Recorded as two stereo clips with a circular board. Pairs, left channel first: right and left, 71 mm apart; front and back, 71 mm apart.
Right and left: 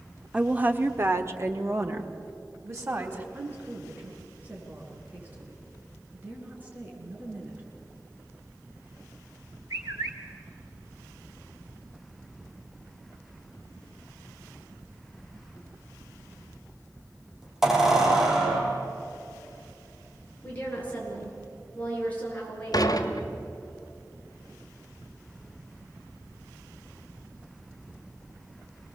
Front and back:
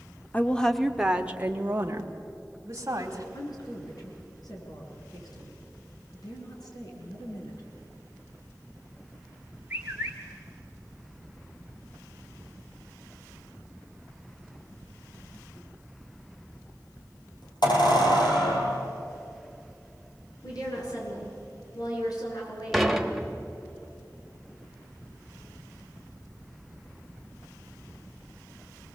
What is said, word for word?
I will have your badge and your honor. Besides, I must go, said Barbara hastily. I dare not stay another minute. We dare not suddenly, while you are still half awake.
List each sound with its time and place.
0.3 s a woman speaking: 30° left, 1.1 m; by 3.2 s 135° left, 3 m
3.3 s a woman speaking: 25° left, 6 m
9.7 s a bird: 115° left, 3 m
15.3 s a squeak: 5° left, 5 m
20.4 s a woman speaking: 20° right, 8 m
22.7 s dishes clattering: 90° right, 1.5 m